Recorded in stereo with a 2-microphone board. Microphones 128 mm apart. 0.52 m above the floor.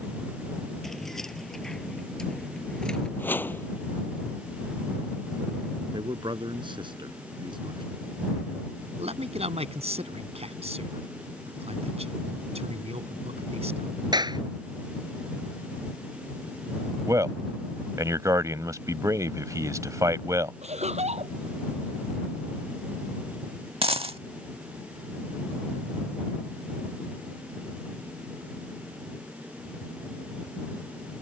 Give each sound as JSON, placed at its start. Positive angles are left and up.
{"t": 0.8, "sound": "keys jangling", "side_deg": 0}
{"t": 3.2, "sound": "a whoosh", "side_deg": 15}
{"t": 5.9, "sound": "a man speaking", "side_deg": -40}
{"t": 9.0, "sound": "a man speaking", "side_deg": -55}
{"t": 14.1, "sound": "a clap", "side_deg": -35}
{"t": 17.1, "sound": "a man speaking", "side_deg": -25}
{"t": 20.6, "sound": "laughter", "side_deg": -60}
{"t": 23.8, "sound": "a dropped coin", "side_deg": -45}